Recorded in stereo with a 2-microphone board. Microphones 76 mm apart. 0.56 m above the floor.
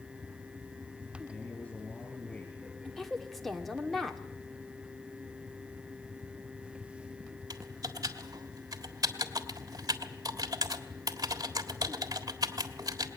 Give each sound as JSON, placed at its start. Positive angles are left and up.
{"t": 1.3, "sound": "a man speaking", "side_deg": 20, "distance_m": 4.5}
{"t": 2.9, "sound": "a woman speaking", "side_deg": 0, "distance_m": 1.6}
{"t": 7.5, "sound": "typing on a keyboard", "side_deg": -55, "distance_m": 1.7}